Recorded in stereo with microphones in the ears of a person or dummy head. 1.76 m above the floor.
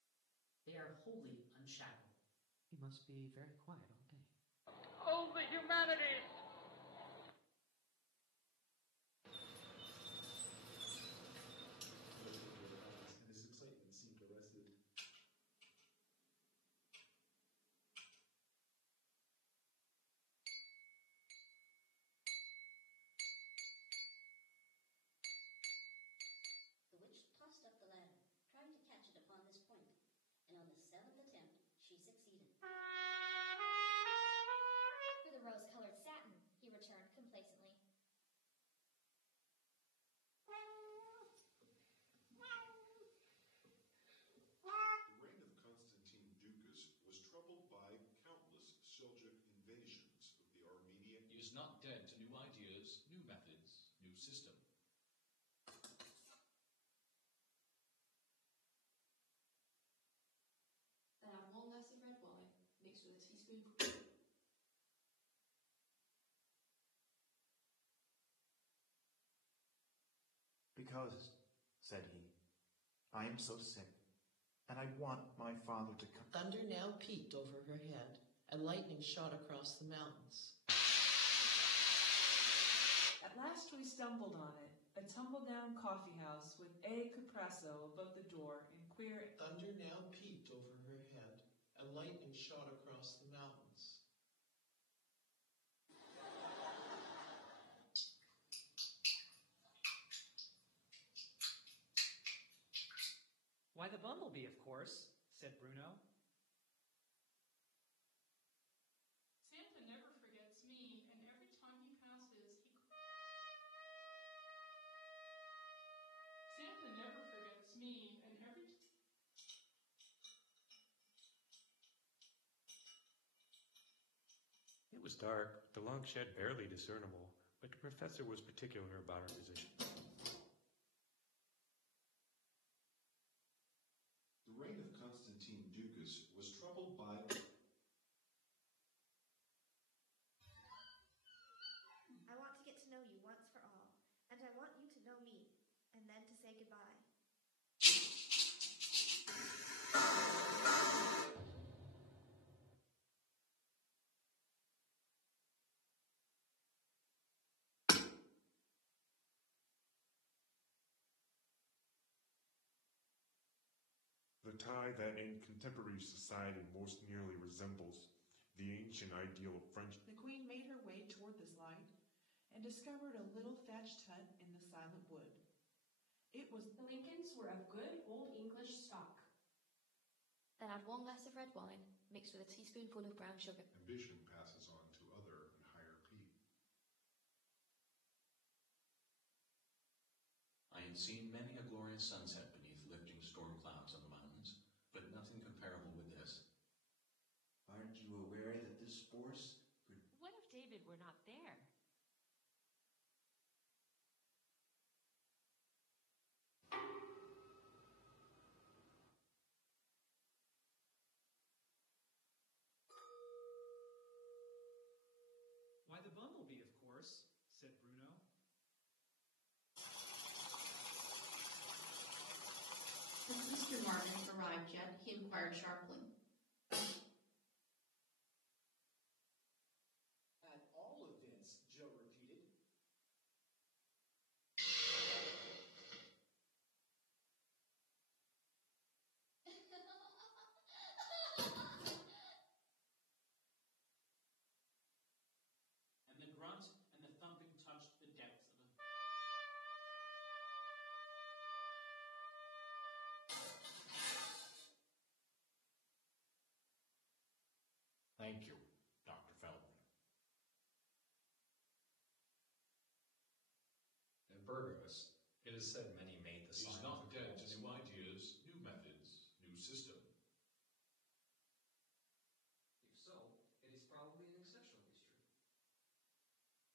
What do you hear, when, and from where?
0.7 s a man speaking: 75° left (ahead or behind), 2 m
2.7 s a man speaking: 20° right (ahead or behind), 0.6 m
4.7 s a shout: 25° left (ahead or behind), 0.6 m
9.2 s a squeak: centre (ahead or behind), 1.1 m
12.1 s a man speaking: 45° left (ahead or behind), 2.5 m
15.0 s typing on a keyboard: 35° left (ahead or behind), 3 m
20.5 s a clink: 40° right (ahead or behind), 0.8 m
26.9 s a woman speaking: 40° left (ahead or behind), 4 m
32.6 s a trumpet: 65° right (ahead or behind), 0.8 m
35.2 s a woman speaking: 30° left (ahead or behind), 1.7 m
40.5 s a cat meowing: 20° right (ahead or behind), 1.0 m
45.1 s a man speaking: 60° left (ahead or behind), 2.5 m
51.3 s a man speaking: 45° left (ahead or behind), 1.7 m
55.7 s writing: 35° left (ahead or behind), 1.6 m
61.2 s a woman speaking: 20° left (ahead or behind), 4.5 m
63.8 s hammering: 35° left (ahead or behind), 3 m
70.8 s a man speaking: 15° left (ahead or behind), 1.1 m
76.3 s a woman speaking: 50° right (ahead or behind), 1.1 m
80.7 s a hiss: 70° left (ahead or behind), 1.0 m
83.2 s a woman speaking: 30° left (ahead or behind), 1.2 m
89.4 s a woman speaking: 55° left (ahead or behind), 3.5 m
95.9 s laughter: 60° left (ahead or behind), 1.1 m
98.0 s a splash: 15° left (ahead or behind), 5 m
103.8 s a man speaking: 20° right (ahead or behind), 0.7 m
109.4 s a woman speaking: 80° left, 2.5 m
112.9 s a trumpet: 20° left (ahead or behind), 1.6 m
116.5 s a woman speaking: 45° left (ahead or behind), 4 m
118.8 s a rattle: 25° left (ahead or behind), 4 m
124.9 s a man speaking: 45° left (ahead or behind), 0.5 m
129.3 s a squeak: 45° left (ahead or behind), 1.8 m
134.5 s a man speaking: 30° left (ahead or behind), 4 m
137.3 s hammering: 10° right (ahead or behind), 1.0 m
140.4 s a squeak: 30° left (ahead or behind), 4.5 m
142.3 s a woman speaking: 40° right (ahead or behind), 0.9 m
147.8 s writing: 30° left (ahead or behind), 1.2 m
149.3 s a chime: 60° left (ahead or behind), 1.3 m
151.3 s an explosion: 5° right (ahead or behind), 0.9 m
157.9 s hammering: 25° left (ahead or behind), 0.7 m
164.4 s a man speaking: 40° left (ahead or behind), 0.7 m
170.1 s a woman speaking: 5° left (ahead or behind), 1.8 m
176.8 s a woman speaking: 10° left (ahead or behind), 5 m
180.6 s a woman speaking: 5° right (ahead or behind), 0.8 m
183.7 s a man speaking: 75° left (ahead or behind), 1.8 m
190.7 s a man speaking: 30° left (ahead or behind), 3 m
197.7 s a man speaking: 30° left (ahead or behind), 2 m
200.1 s a woman speaking: centre (ahead or behind), 0.7 m
206.6 s knocking: 40° left (ahead or behind), 1.7 m
212.9 s a clink: 35° left (ahead or behind), 2.5 m
215.9 s a man speaking: 80° left, 1.4 m
219.8 s boiling: 25° left (ahead or behind), 0.6 m
223.3 s a woman speaking: 50° left (ahead or behind), 3 m
226.7 s a snare drum: 60° left (ahead or behind), 2.5 m
230.4 s a man speaking: 25° left (ahead or behind), 3.5 m
234.6 s a hiss: 10° left (ahead or behind), 4 m
239.5 s laughter: 10° left (ahead or behind), 3 m
241.4 s a squeak: 10° right (ahead or behind), 2.5 m
246.1 s a man speaking: 15° left (ahead or behind), 3.5 m
248.8 s a trumpet: 10° left (ahead or behind), 1.3 m
253.3 s dishes clattering: 55° left (ahead or behind), 2.0 m
258.2 s a man speaking: 40° left (ahead or behind), 1.1 m
264.3 s a man speaking: 55° left (ahead or behind), 3.5 m
266.6 s a man speaking: 45° left (ahead or behind), 4 m
272.8 s a man speaking: 40° left (ahead or behind), 4.5 m